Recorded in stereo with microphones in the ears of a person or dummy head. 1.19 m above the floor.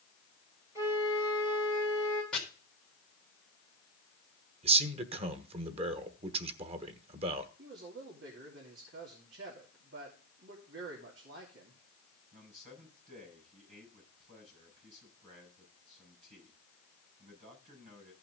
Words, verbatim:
It seemed to come from the barrel, which was bobbing about. He was a little bigger than his cousin Chebec, but looked very much like him. On the seventh day he ate with pleasure a piece of bread with some tea, and the doctor noted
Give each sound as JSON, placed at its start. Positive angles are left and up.
{"t": 0.8, "sound": "a flute", "side_deg": -20, "distance_m": 6.0}
{"t": 2.3, "sound": "chopping", "side_deg": 5, "distance_m": 4.0}
{"t": 4.6, "sound": "a man speaking", "side_deg": -40, "distance_m": 1.3}
{"t": 7.6, "sound": "a man speaking", "side_deg": -55, "distance_m": 3.0}
{"t": 12.3, "sound": "a man speaking", "side_deg": -45, "distance_m": 6.5}